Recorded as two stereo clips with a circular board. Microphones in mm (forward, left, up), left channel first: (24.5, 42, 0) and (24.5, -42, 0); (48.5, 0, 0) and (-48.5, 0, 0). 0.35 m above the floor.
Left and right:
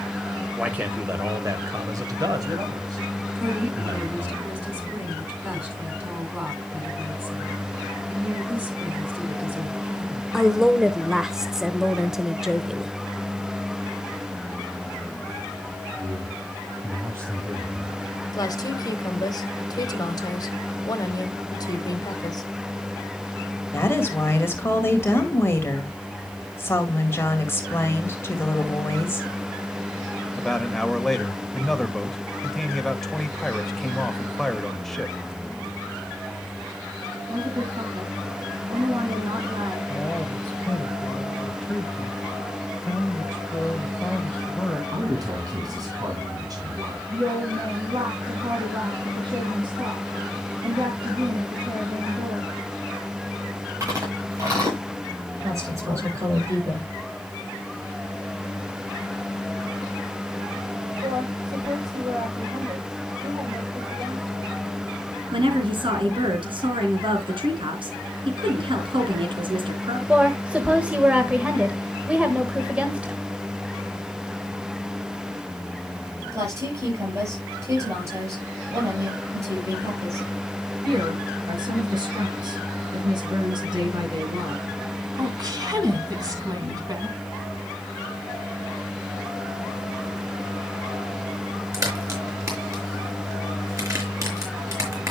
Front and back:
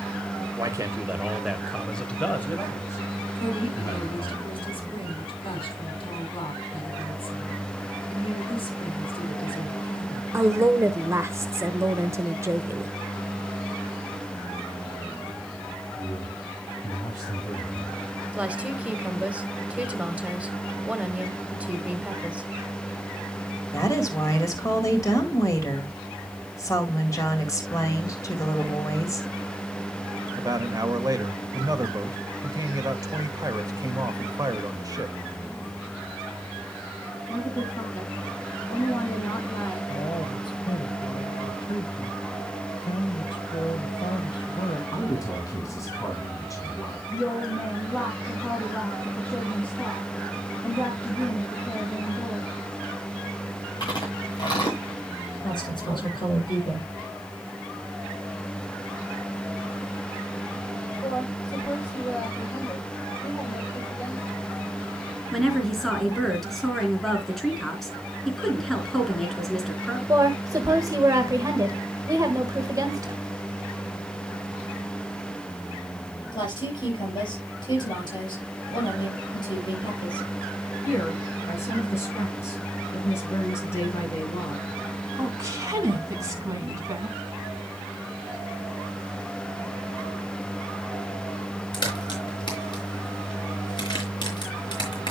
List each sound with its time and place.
0.6 s a man speaking: 160° right, 1.4 m; by 4.3 s 50° right, 3.5 m
3.4 s a woman speaking: 25° right, 4 m
10.3 s a woman speaking: 170° right, 0.9 m
15.9 s a man speaking: 40° right, 2 m
18.3 s a woman speaking: 110° left, 1.3 m
23.7 s a woman speaking: 40° left, 2.0 m
30.4 s a man speaking: 175° left, 1.2 m
37.3 s a woman speaking: 60° right, 3.5 m
39.9 s a man speaking: 15° left, 1.6 m
44.9 s a man speaking: 55° right, 2.5 m
47.1 s a woman speaking: 75° right, 3 m
53.8 s chewing: 40° right, 8 m
55.4 s a woman speaking: 40° right, 9 m
61.0 s a woman speaking: 65° right, 9 m
65.3 s a woman speaking: 85° right, 3.5 m
70.1 s a woman speaking: 155° right, 1.3 m
76.3 s a woman speaking: 40° right, 7 m
80.8 s a woman speaking: 60° right, 6.5 m
85.2 s a woman speaking: 125° right, 3.5 m
91.7 s a crack: 40° right, 4.5 m